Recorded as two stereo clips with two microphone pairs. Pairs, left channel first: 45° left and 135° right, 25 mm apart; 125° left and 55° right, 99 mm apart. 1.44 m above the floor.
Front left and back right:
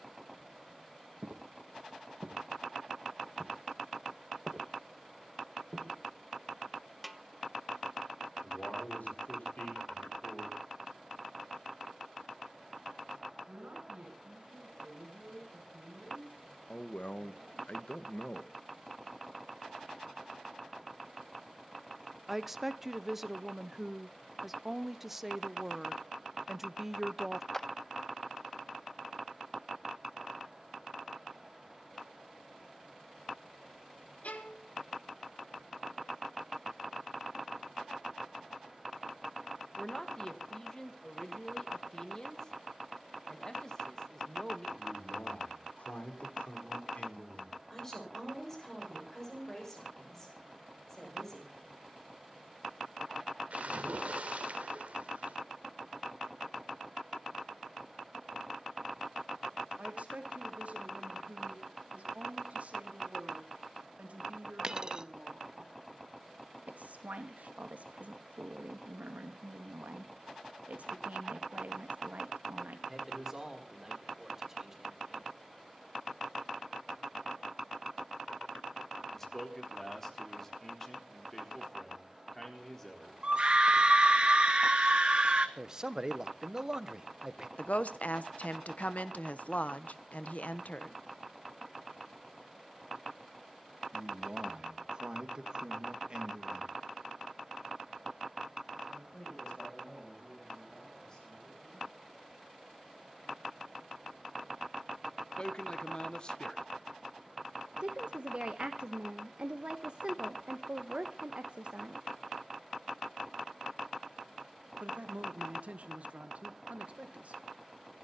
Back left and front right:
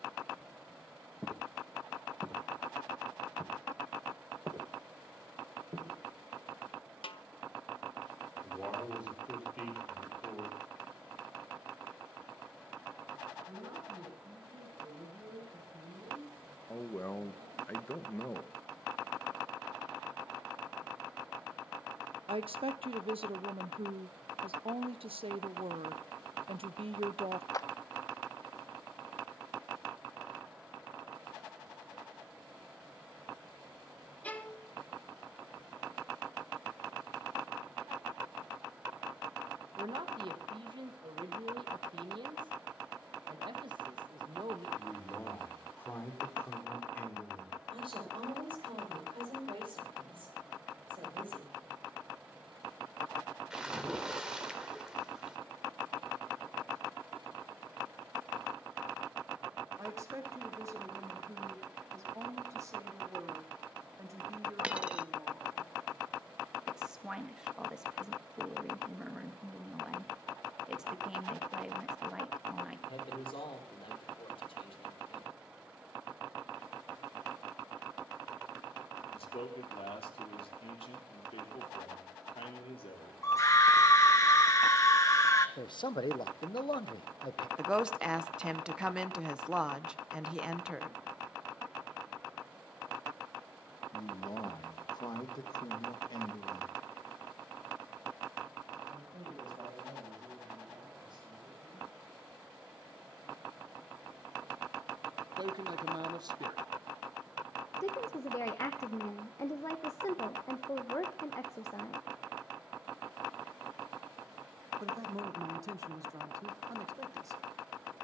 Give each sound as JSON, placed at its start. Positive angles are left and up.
{"t": 1.2, "sound": "footsteps", "azimuth_deg": -160, "distance_m": 2.5}
{"t": 7.0, "sound": "a snare drum", "azimuth_deg": 130, "distance_m": 0.8}
{"t": 8.4, "sound": "a man speaking", "azimuth_deg": 20, "distance_m": 5.0}
{"t": 13.5, "sound": "a man speaking", "azimuth_deg": -105, "distance_m": 7.5}
{"t": 16.7, "sound": "a man speaking", "azimuth_deg": 55, "distance_m": 1.1}
{"t": 22.3, "sound": "a woman speaking", "azimuth_deg": -60, "distance_m": 0.8}
{"t": 27.5, "sound": "a clap", "azimuth_deg": 105, "distance_m": 0.7}
{"t": 34.2, "sound": "a violin", "azimuth_deg": 50, "distance_m": 1.5}
{"t": 39.8, "sound": "a man speaking", "azimuth_deg": -25, "distance_m": 2.0}
{"t": 44.8, "sound": "a man speaking", "azimuth_deg": 55, "distance_m": 4.0}
{"t": 47.7, "sound": "a woman speaking", "azimuth_deg": -35, "distance_m": 6.5}
{"t": 53.5, "sound": "a splash", "azimuth_deg": -140, "distance_m": 2.0}
{"t": 59.8, "sound": "a woman speaking", "azimuth_deg": -115, "distance_m": 3.5}
{"t": 64.6, "sound": "a dropped coin", "azimuth_deg": -125, "distance_m": 0.8}
{"t": 66.7, "sound": "a woman speaking", "azimuth_deg": -140, "distance_m": 2.5}
{"t": 72.9, "sound": "a man speaking", "azimuth_deg": 145, "distance_m": 4.5}
{"t": 79.1, "sound": "a man speaking", "azimuth_deg": 115, "distance_m": 4.0}
{"t": 83.2, "sound": "a scream", "azimuth_deg": 175, "distance_m": 0.7}
{"t": 85.6, "sound": "a man speaking", "azimuth_deg": 155, "distance_m": 1.1}
{"t": 87.6, "sound": "a woman speaking", "azimuth_deg": 25, "distance_m": 1.2}
{"t": 93.9, "sound": "a man speaking", "azimuth_deg": 165, "distance_m": 2.0}
{"t": 98.9, "sound": "a man speaking", "azimuth_deg": -20, "distance_m": 8.0}
{"t": 105.4, "sound": "a man speaking", "azimuth_deg": -15, "distance_m": 0.9}
{"t": 107.8, "sound": "a woman speaking", "azimuth_deg": 180, "distance_m": 1.0}
{"t": 114.8, "sound": "a man speaking", "azimuth_deg": -110, "distance_m": 1.6}